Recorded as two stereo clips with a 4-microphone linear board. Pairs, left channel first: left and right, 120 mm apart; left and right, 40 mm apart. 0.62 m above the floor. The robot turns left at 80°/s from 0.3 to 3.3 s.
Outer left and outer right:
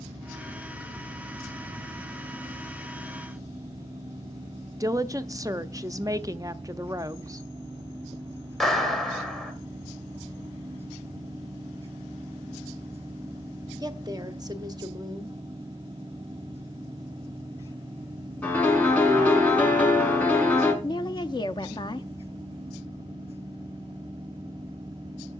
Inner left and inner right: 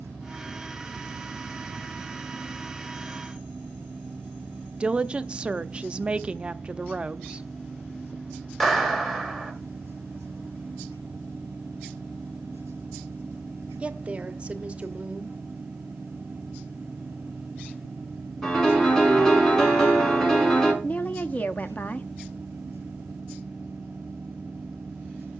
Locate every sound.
4.8 s a woman speaking: 25° right (ahead or behind), 0.6 m
8.6 s a clap: centre (ahead or behind), 2 m
13.8 s a woman speaking: 30° right (ahead or behind), 1.1 m
18.4 s a piano: 10° left (ahead or behind), 6 m
20.8 s a woman speaking: 35° left (ahead or behind), 0.8 m